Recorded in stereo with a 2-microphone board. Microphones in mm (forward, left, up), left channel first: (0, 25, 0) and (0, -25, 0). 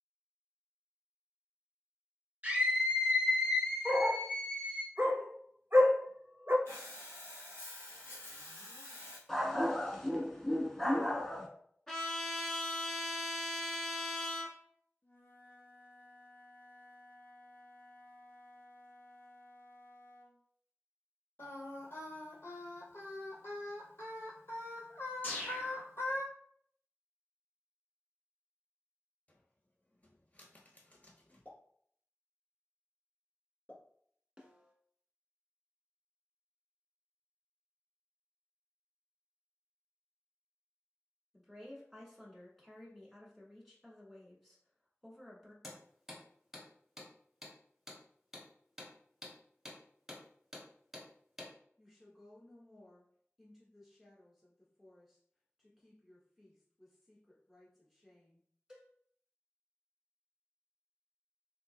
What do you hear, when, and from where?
2.4 s a scream: 30° right (ahead or behind), 1.3 m; by 4.8 s 30° left (ahead or behind), 1.2 m
3.9 s a dog barking: 55° right (ahead or behind), 0.6 m
6.7 s breathing: 60° left (ahead or behind), 1.3 m
9.3 s a dog barking: 10° left (ahead or behind), 0.6 m
11.9 s a trumpet: 10° left (ahead or behind), 0.7 m
15.0 s a flute: 50° left (ahead or behind), 1.0 m
21.4 s singing: 65° left (ahead or behind), 1.0 m
25.2 s a whoosh: 40° left (ahead or behind), 1.9 m
29.3 s a cupboard door: 30° left (ahead or behind), 0.8 m
31.4 s a pop: 40° left (ahead or behind), 1.3 m
34.4 s a snare drum: 20° right (ahead or behind), 0.6 m
41.3 s a woman speaking: centre (ahead or behind), 1.1 m
45.6 s hammering: 5° right (ahead or behind), 1.1 m
51.8 s a woman speaking: centre (ahead or behind), 1.1 m
58.7 s a cowbell: 10° right (ahead or behind), 1.1 m